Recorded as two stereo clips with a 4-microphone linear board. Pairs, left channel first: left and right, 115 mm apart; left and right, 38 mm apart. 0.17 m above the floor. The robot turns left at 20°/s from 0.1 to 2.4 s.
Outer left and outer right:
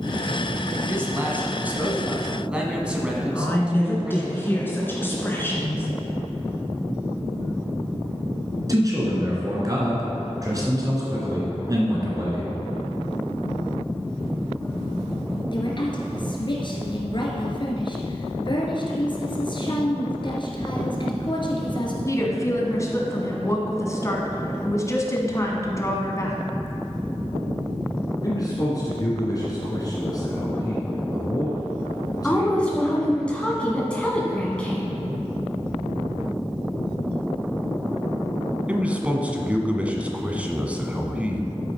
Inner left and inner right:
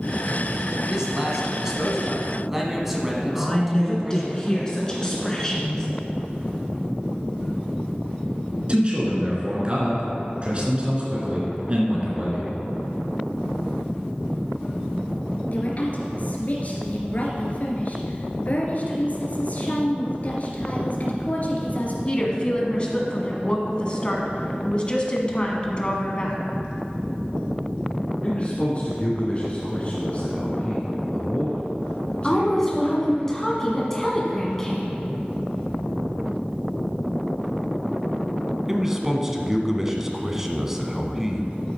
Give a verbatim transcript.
This last exposure, Lanyon surrendered himself. I never did hear such expressions. Two children, therefore, got up, dressed themselves quickly, and went away. They were attics, richly and brightly furnished, burnished recesses shining with Dutch tiles and Portuguese as Peter, feeling her slip from him, woke with a start, and was just in time to draw her back. In response to Euclid's question, I said, "Oh, he, oh." Almost while we were talking, a telegram came. In response to Gilgamesh's question as to how he,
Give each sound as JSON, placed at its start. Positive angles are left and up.
{"t": 0.9, "sound": "a man speaking", "side_deg": -20, "distance_m": 1.5}
{"t": 3.3, "sound": "a woman speaking", "side_deg": 20, "distance_m": 2.5}
{"t": 8.7, "sound": "a man speaking", "side_deg": -30, "distance_m": 2.5}
{"t": 15.5, "sound": "a woman speaking", "side_deg": 45, "distance_m": 2.5}
{"t": 22.1, "sound": "a woman speaking", "side_deg": 30, "distance_m": 1.5}
{"t": 28.2, "sound": "a man speaking", "side_deg": 35, "distance_m": 1.8}
{"t": 32.2, "sound": "a woman speaking", "side_deg": 10, "distance_m": 1.4}
{"t": 38.7, "sound": "a man speaking", "side_deg": -10, "distance_m": 1.2}